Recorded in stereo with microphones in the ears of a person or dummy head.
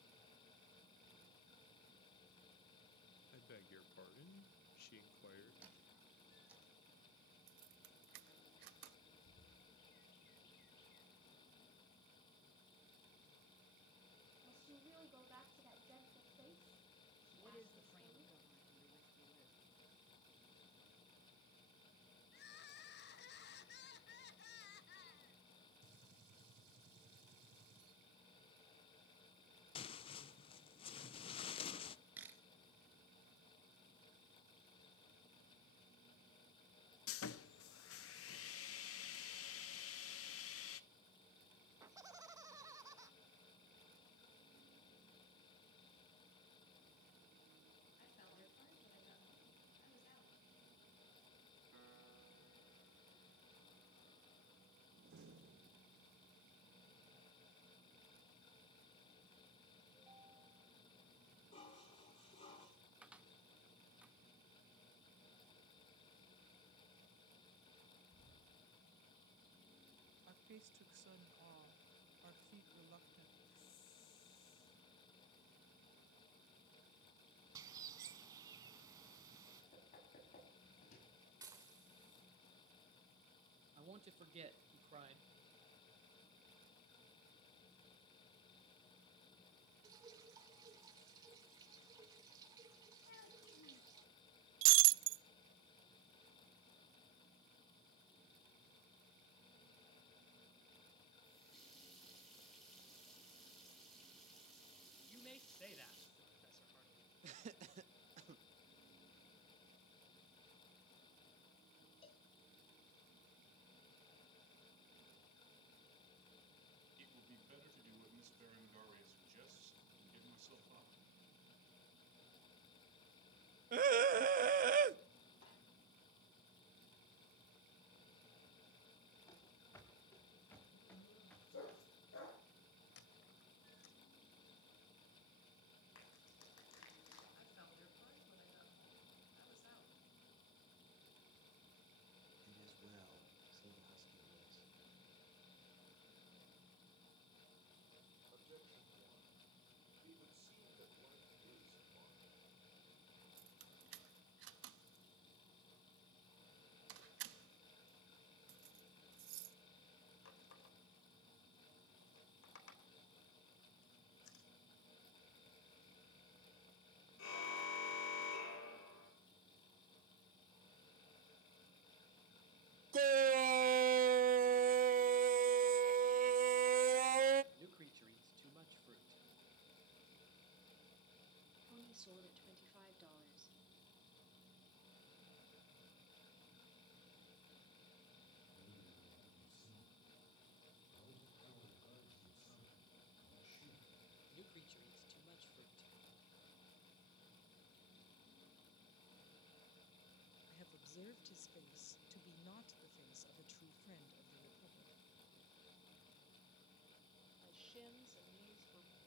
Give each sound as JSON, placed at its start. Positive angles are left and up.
{"t": 3.3, "sound": "a man speaking", "side_deg": 50, "distance_m": 0.8}
{"t": 5.6, "sound": "a squeak", "side_deg": -10, "distance_m": 6.0}
{"t": 7.5, "sound": "keys jangling", "side_deg": -60, "distance_m": 0.5}
{"t": 9.2, "sound": "a bird", "side_deg": 60, "distance_m": 6.0}
{"t": 14.4, "sound": "a woman speaking", "side_deg": -15, "distance_m": 3.0}
{"t": 17.4, "sound": "a man speaking", "side_deg": 10, "distance_m": 2.0}
{"t": 22.3, "sound": "crying", "side_deg": 55, "distance_m": 0.7}
{"t": 25.8, "sound": "a gunshot", "side_deg": -55, "distance_m": 2.0}
{"t": 29.8, "sound": "tearing paper", "side_deg": 30, "distance_m": 0.6}
{"t": 32.2, "sound": "a camera shutter", "side_deg": -10, "distance_m": 4.0}
{"t": 37.1, "sound": "sawing", "side_deg": 75, "distance_m": 0.9}
{"t": 41.8, "sound": "laughter", "side_deg": -15, "distance_m": 0.9}
{"t": 48.0, "sound": "a woman speaking", "side_deg": 45, "distance_m": 7.0}
{"t": 51.7, "sound": "a piano", "side_deg": -85, "distance_m": 6.0}
{"t": 54.9, "sound": "a door slam", "side_deg": -65, "distance_m": 3.0}
{"t": 59.9, "sound": "a ringtone", "side_deg": -15, "distance_m": 7.5}
{"t": 61.5, "sound": "dishes clattering", "side_deg": 40, "distance_m": 7.0}
{"t": 63.0, "sound": "a cupboard door", "side_deg": -5, "distance_m": 0.8}
{"t": 68.1, "sound": "a bird", "side_deg": 75, "distance_m": 7.5}
{"t": 70.3, "sound": "a woman speaking", "side_deg": -60, "distance_m": 1.2}
{"t": 73.5, "sound": "a hiss", "side_deg": 70, "distance_m": 3.5}
{"t": 77.5, "sound": "a bird", "side_deg": -20, "distance_m": 1.8}
{"t": 79.7, "sound": "knocking", "side_deg": 40, "distance_m": 6.0}
{"t": 81.4, "sound": "dishes clattering", "side_deg": -15, "distance_m": 3.0}
{"t": 83.8, "sound": "a man speaking", "side_deg": -30, "distance_m": 1.3}
{"t": 89.8, "sound": "dripping", "side_deg": -25, "distance_m": 1.6}
{"t": 93.0, "sound": "a child speaking", "side_deg": 70, "distance_m": 1.7}
{"t": 94.6, "sound": "breaking glass", "side_deg": -75, "distance_m": 0.8}
{"t": 101.2, "sound": "a running tap", "side_deg": 0, "distance_m": 5.5}
{"t": 105.1, "sound": "a man speaking", "side_deg": 0, "distance_m": 2.0}
{"t": 107.2, "sound": "laughter", "side_deg": -40, "distance_m": 0.9}
{"t": 112.0, "sound": "a cowbell", "side_deg": 30, "distance_m": 1.6}
{"t": 117.0, "sound": "a man speaking", "side_deg": -40, "distance_m": 7.5}
{"t": 123.7, "sound": "a scream", "side_deg": -40, "distance_m": 0.6}
{"t": 125.4, "sound": "a snare drum", "side_deg": 60, "distance_m": 8.0}
{"t": 129.3, "sound": "running footsteps", "side_deg": 20, "distance_m": 4.0}
{"t": 130.7, "sound": "a dog barking", "side_deg": 75, "distance_m": 6.0}
{"t": 133.0, "sound": "a squeak", "side_deg": 60, "distance_m": 1.6}
{"t": 135.9, "sound": "a clap", "side_deg": 90, "distance_m": 8.0}
{"t": 137.3, "sound": "a woman speaking", "side_deg": 85, "distance_m": 6.0}
{"t": 142.4, "sound": "a man speaking", "side_deg": -25, "distance_m": 7.5}
{"t": 148.3, "sound": "a man speaking", "side_deg": -30, "distance_m": 4.5}
{"t": 153.4, "sound": "keys jangling", "side_deg": -75, "distance_m": 0.9}
{"t": 160.2, "sound": "a running tap", "side_deg": 90, "distance_m": 3.5}
{"t": 167.2, "sound": "a car horn", "side_deg": 75, "distance_m": 8.0}
{"t": 172.9, "sound": "a shout", "side_deg": -35, "distance_m": 0.5}
{"t": 177.5, "sound": "a man speaking", "side_deg": -15, "distance_m": 1.8}
{"t": 181.7, "sound": "a woman speaking", "side_deg": -5, "distance_m": 3.0}
{"t": 188.6, "sound": "a man speaking", "side_deg": 40, "distance_m": 6.5}
{"t": 194.3, "sound": "a man speaking", "side_deg": 30, "distance_m": 1.0}
{"t": 200.5, "sound": "a woman speaking", "side_deg": 40, "distance_m": 0.6}
{"t": 207.4, "sound": "a woman speaking", "side_deg": -5, "distance_m": 1.5}